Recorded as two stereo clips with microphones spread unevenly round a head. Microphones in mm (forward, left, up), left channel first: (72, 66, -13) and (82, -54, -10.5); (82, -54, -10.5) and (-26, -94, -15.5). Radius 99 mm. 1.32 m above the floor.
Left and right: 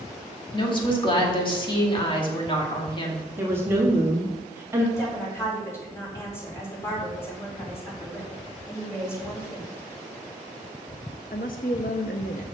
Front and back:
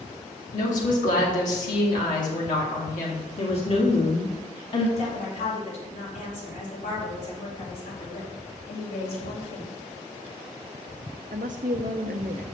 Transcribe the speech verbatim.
Nose was glad those seeing eyes were not on him. There was no moon, and Dapper Ippolidot could not answer, as the barber was at work on his upper lip, and he raised one finger. "I must be alone a minute,"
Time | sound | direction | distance
0.5 | a woman speaking | 45° left | 2 m
3.4 | a woman speaking | 15° right | 1.8 m
5.0 | a woman speaking | 25° left | 4.5 m
11.3 | a woman speaking | 145° left | 0.5 m